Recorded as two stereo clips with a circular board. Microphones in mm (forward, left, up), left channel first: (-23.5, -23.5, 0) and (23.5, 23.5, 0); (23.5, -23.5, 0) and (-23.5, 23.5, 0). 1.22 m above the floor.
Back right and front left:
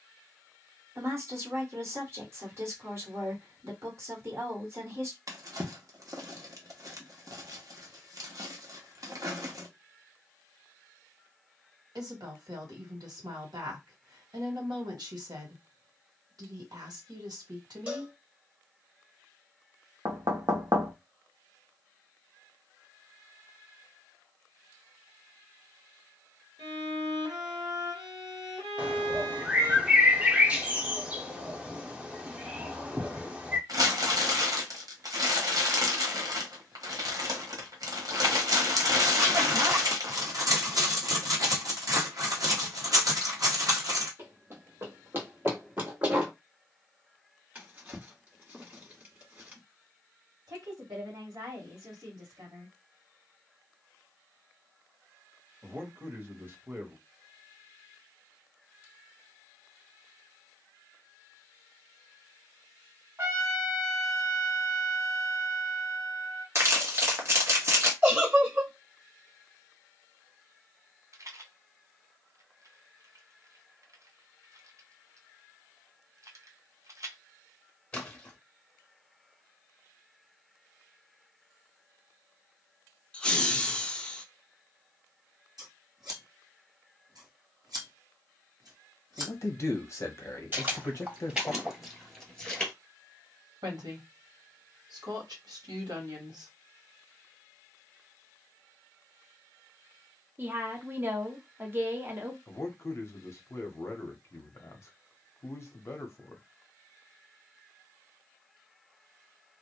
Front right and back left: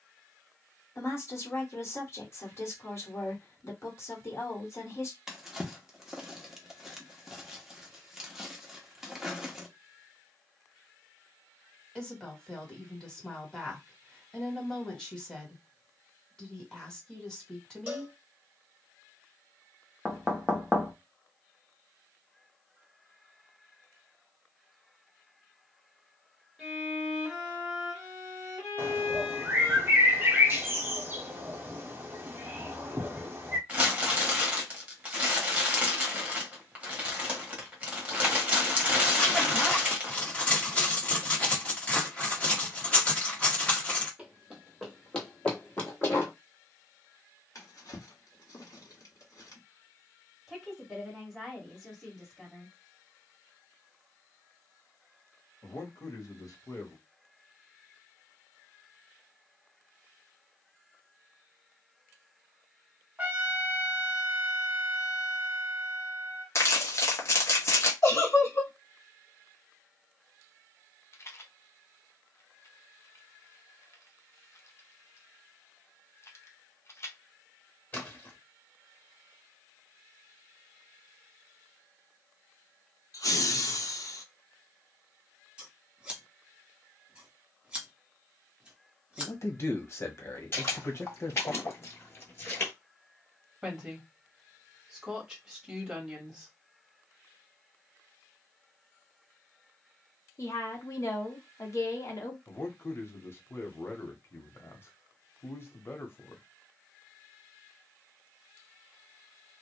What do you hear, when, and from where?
0.9 s a woman speaking: straight ahead, 1.3 m
5.3 s a drawer: 55° left, 0.8 m
11.9 s a woman speaking: 35° left, 1.5 m
17.9 s a cowbell: 95° left, 1.1 m
20.1 s knocking: 60° left, 0.7 m
26.6 s a violin: 40° left, 1.3 m
28.8 s a bird: 105° left, 0.7 m
33.7 s crumpling: 65° left, 1.0 m
39.2 s a zipper: 25° left, 1.2 m
44.2 s running footsteps: 70° left, 1.5 m; by 46.3 s 15° right, 1.6 m
47.5 s a drawer: 20° right, 1.4 m
50.5 s a woman speaking: 55° left, 1.3 m
55.6 s a man speaking: 15° right, 1.1 m
63.2 s a trumpet: 80° left, 0.8 m
66.5 s crumpling: straight ahead, 0.9 m
68.0 s a giggle: 20° right, 1.4 m
71.1 s a rattle: 5° left, 0.5 m
77.9 s a splash: 80° right, 1.0 m
83.1 s laughter: 60° right, 0.7 m
85.6 s scissors: 60° left, 1.1 m
89.2 s a man speaking: 90° right, 0.9 m
90.5 s footsteps: 5° right, 1.8 m; by 92.7 s 75° right, 1.4 m
93.6 s a woman speaking: 50° left, 1.2 m
100.4 s a woman speaking: 10° right, 0.9 m
102.5 s a man speaking: 95° right, 0.7 m